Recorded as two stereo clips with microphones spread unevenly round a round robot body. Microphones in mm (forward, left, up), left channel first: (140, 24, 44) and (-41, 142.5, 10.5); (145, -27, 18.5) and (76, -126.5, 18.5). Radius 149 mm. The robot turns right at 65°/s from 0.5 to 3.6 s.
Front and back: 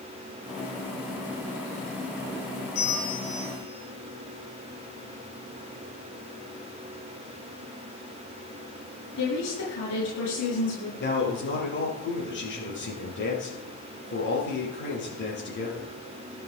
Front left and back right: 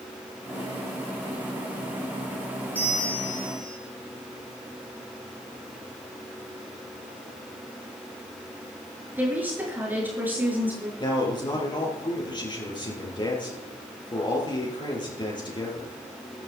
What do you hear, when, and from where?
2.8 s a bell: 50° right, 5 m; by 3.8 s 5° left, 5 m
9.2 s a woman speaking: 50° right, 7 m
11.0 s a man speaking: straight ahead, 8 m